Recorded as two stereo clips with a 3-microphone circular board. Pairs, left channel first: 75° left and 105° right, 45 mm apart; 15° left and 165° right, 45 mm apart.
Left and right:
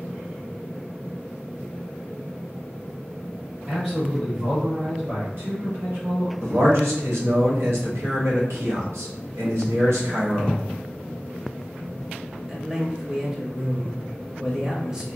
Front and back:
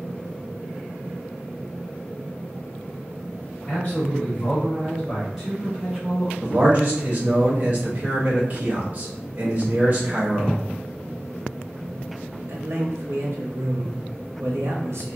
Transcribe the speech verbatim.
Absolutely vulgarized by two perpetual. The largest is known as the Pyramid of Cheops and is nearest Cairo. At length we entered a room where the atmosphere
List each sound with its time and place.
3.7 s a man speaking: 45° right, 2.0 m; by 6.3 s 110° right, 1.1 m
6.4 s a man speaking: 115° right, 1.1 m
12.5 s a man speaking: straight behind, 0.8 m